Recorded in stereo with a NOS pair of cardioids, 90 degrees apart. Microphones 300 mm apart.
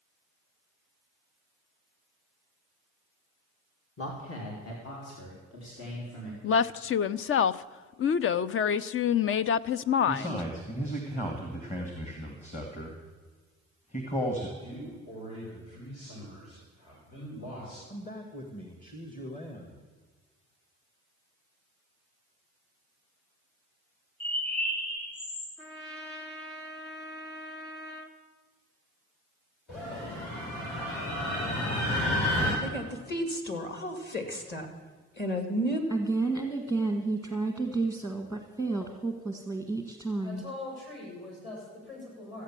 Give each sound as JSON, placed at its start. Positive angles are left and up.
{"t": 4.0, "sound": "a man speaking", "azimuth_deg": 45, "distance_m": 2.0}
{"t": 6.4, "sound": "a woman speaking", "azimuth_deg": 45, "distance_m": 0.5}
{"t": 10.1, "sound": "a man speaking", "azimuth_deg": 25, "distance_m": 2.0}
{"t": 14.6, "sound": "a man speaking", "azimuth_deg": 60, "distance_m": 5.0}
{"t": 17.9, "sound": "a man speaking", "azimuth_deg": 25, "distance_m": 1.7}
{"t": 24.2, "sound": "a bird", "azimuth_deg": 30, "distance_m": 5.5}
{"t": 25.6, "sound": "a trumpet", "azimuth_deg": 5, "distance_m": 1.4}
{"t": 29.7, "sound": "a scream", "azimuth_deg": 35, "distance_m": 5.0}
{"t": 32.6, "sound": "a woman speaking", "azimuth_deg": 35, "distance_m": 2.5}
{"t": 35.9, "sound": "a woman speaking", "azimuth_deg": 10, "distance_m": 1.4}
{"t": 40.2, "sound": "a woman speaking", "azimuth_deg": 40, "distance_m": 7.5}